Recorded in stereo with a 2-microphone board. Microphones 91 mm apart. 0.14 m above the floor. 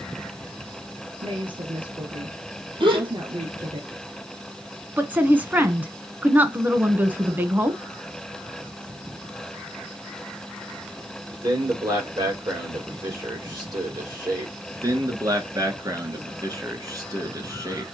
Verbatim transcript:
Names of Miss Woodley. He does not reach with it. But said his friend, could not the little one go through the big hole? Then the black background of the visage stood as shape. Then the black background of the visage stood as shape.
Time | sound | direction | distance
1.2 | a woman speaking | 60° right (ahead or behind) | 3.5 m
2.8 | a gasp | 60° right (ahead or behind) | 2.5 m
5.0 | a woman speaking | 20° right (ahead or behind) | 1.2 m
11.3 | a man speaking | 40° right (ahead or behind) | 5.5 m
14.7 | a man speaking | 40° right (ahead or behind) | 2.5 m